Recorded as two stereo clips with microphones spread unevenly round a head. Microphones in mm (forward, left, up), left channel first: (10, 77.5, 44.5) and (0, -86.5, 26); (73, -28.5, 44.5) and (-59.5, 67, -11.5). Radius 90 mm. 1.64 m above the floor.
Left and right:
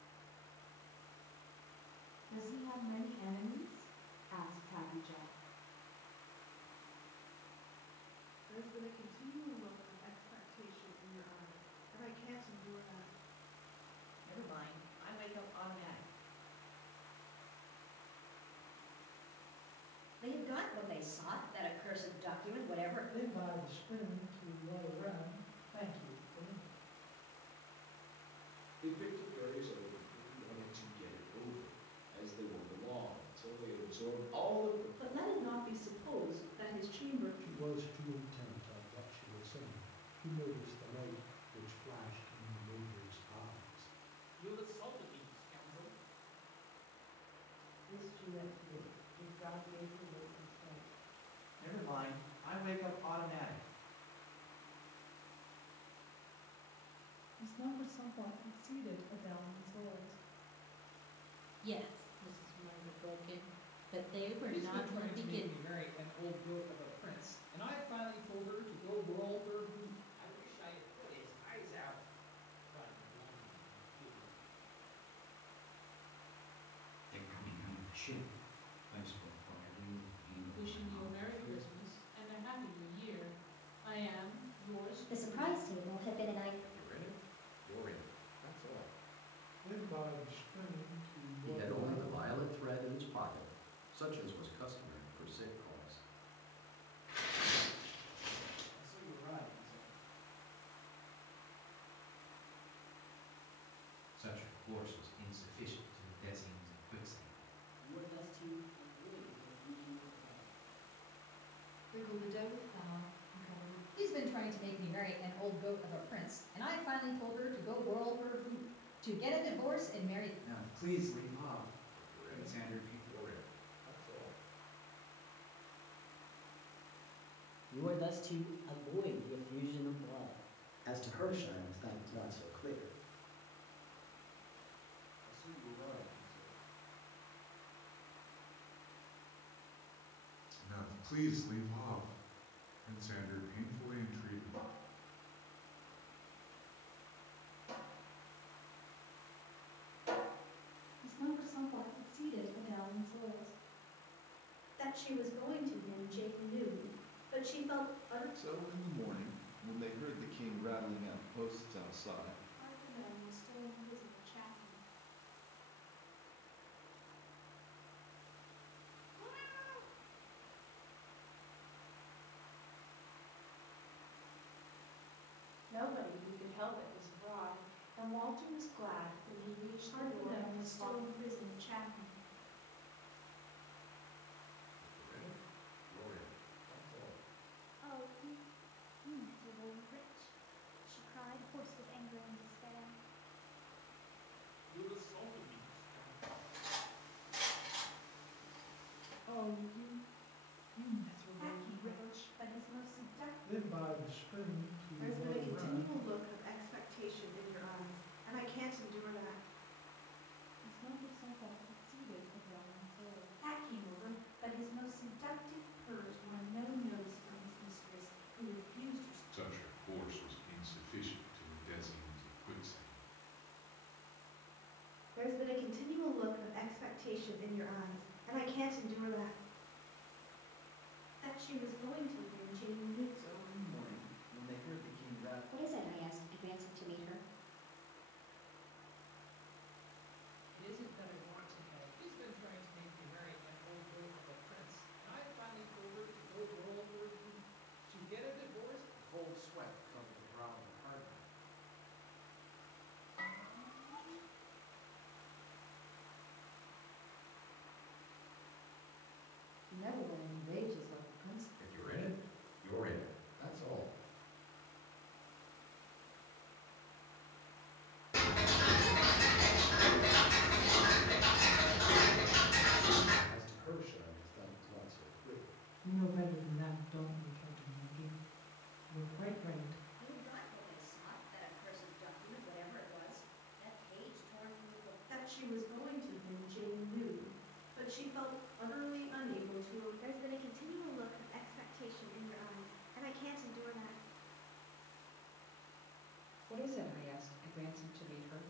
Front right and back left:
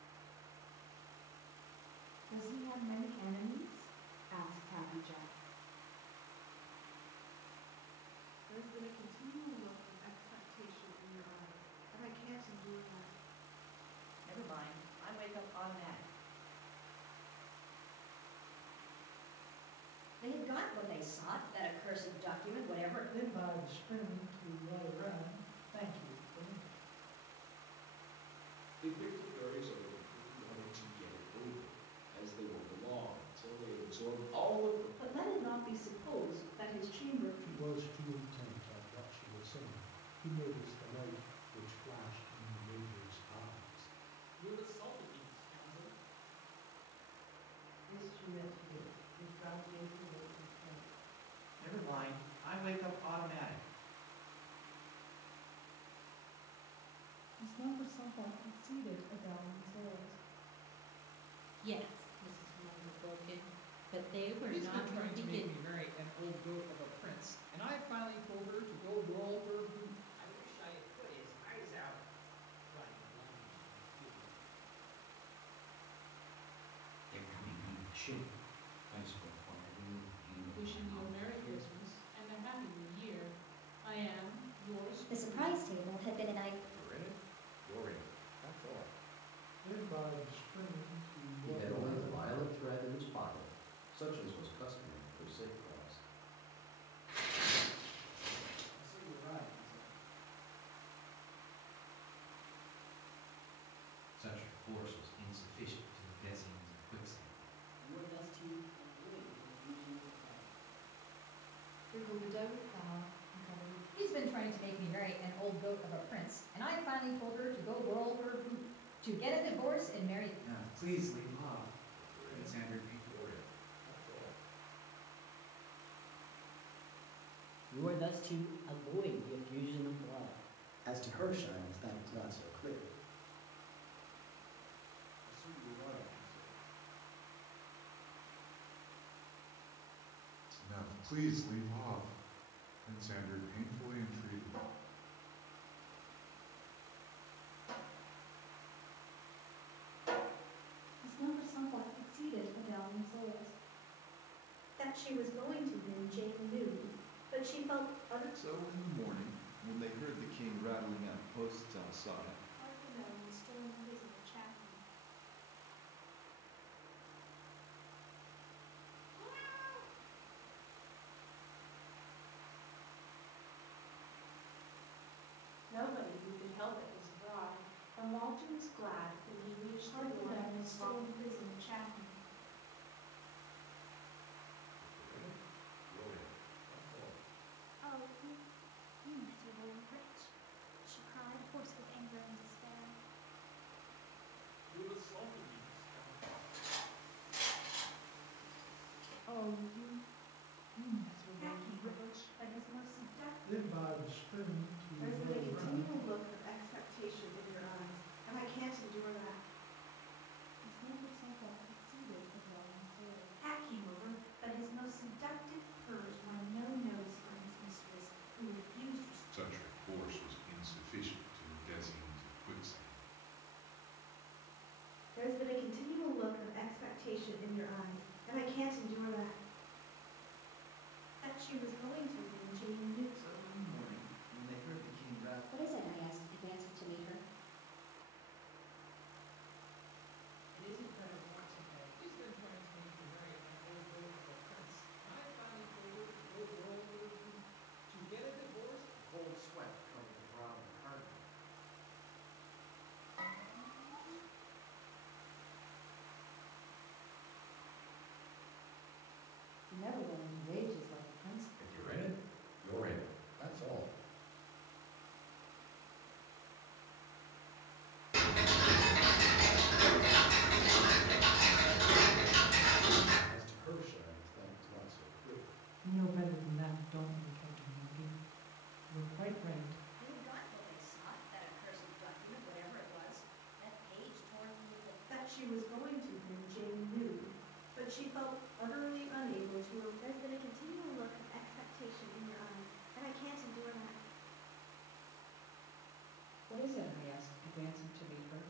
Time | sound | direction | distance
2.3 | a woman speaking | 110° left | 0.6 m
8.5 | a woman speaking | 155° left | 0.8 m
14.2 | a man speaking | 65° left | 1.0 m
20.2 | a woman speaking | 150° right | 1.0 m
23.1 | a man speaking | 130° left | 2 m
28.8 | a man speaking | 155° right | 1.4 m
35.0 | a woman speaking | 125° right | 1.8 m
37.4 | a man speaking | 20° right | 0.6 m
44.4 | a man speaking | 170° left | 1.8 m
47.9 | a woman speaking | 160° left | 2 m
51.6 | a man speaking | 115° left | 2 m
57.4 | a woman speaking | 35° left | 0.6 m
61.6 | a woman speaking | 155° right | 0.6 m
64.5 | a woman speaking | 100° left | 0.6 m
70.2 | a man speaking | 130° left | 1.8 m
77.1 | a man speaking | 80° left | 1.5 m
80.5 | a woman speaking | 90° left | 1.1 m
85.1 | a woman speaking | 80° left | 0.6 m
86.6 | a man speaking | 60° left | 0.5 m
89.6 | a man speaking | 150° right | 0.9 m
91.5 | a man speaking | 95° right | 0.8 m
97.1 | tearing paper | 80° left | 2 m
98.8 | a man speaking | 145° right | 1.6 m
104.2 | a man speaking | 85° right | 1.6 m
107.8 | a man speaking | 115° left | 0.9 m
111.9 | a woman speaking | 65° left | 0.9 m
114.0 | a woman speaking | 25° left | 0.7 m
120.4 | a man speaking | 115° left | 2.0 m
122.0 | a man speaking | 165° right | 1.1 m
127.7 | a man speaking | 25° left | 0.5 m
130.8 | a man speaking | 105° left | 1.1 m
135.2 | a man speaking | 115° left | 0.8 m
140.5 | a man speaking | 75° left | 0.8 m
144.5 | a cupboard door | 150° right | 1.6 m
151.0 | a woman speaking | 110° left | 2 m
154.8 | a woman speaking | 100° left | 2 m
158.3 | a man speaking | 150° right | 0.5 m
162.6 | a woman speaking | 85° left | 0.9 m
169.2 | a cat meowing | 20° left | 1.0 m
175.7 | a woman speaking | 135° right | 1.2 m
179.9 | a woman speaking | 110° right | 1.1 m
184.8 | a man speaking | 145° left | 1.8 m
187.8 | a woman speaking | 170° left | 0.5 m
194.7 | a man speaking | 75° left | 1.1 m
196.2 | cutlery clinking | 160° right | 1.3 m
199.3 | a woman speaking | 35° left | 0.5 m
201.4 | a woman speaking | 160° right | 2 m
203.4 | a man speaking | 175° left | 0.9 m
205.0 | a woman speaking | 105° right | 1.0 m
210.6 | a woman speaking | straight behind | 0.6 m
213.4 | a woman speaking | 150° left | 1.9 m
219.3 | a man speaking | 110° left | 1.2 m
225.2 | a woman speaking | 60° right | 0.7 m
231.2 | a woman speaking | 80° left | 2 m
233.2 | a man speaking | 160° left | 1.2 m
235.5 | a woman speaking | 55° right | 0.6 m
240.5 | a woman speaking | 65° right | 0.9 m
242.0 | a woman speaking | 60° right | 0.7 m
248.9 | a man speaking | 120° right | 1.0 m
253.2 | a bell | 60° left | 0.7 m
259.7 | a woman speaking | 110° right | 0.7 m
261.6 | a man speaking | 80° left | 1.4 m
268.1 | ticking | 95° left | 1.2 m
273.3 | a man speaking | 130° left | 1.4 m
275.8 | a woman speaking | 100° left | 0.8 m
280.0 | a woman speaking | 125° left | 0.9 m
285.1 | a woman speaking | 135° right | 2.0 m
290.0 | a woman speaking | 135° right | 0.8 m
296.5 | a woman speaking | 10° right | 0.6 m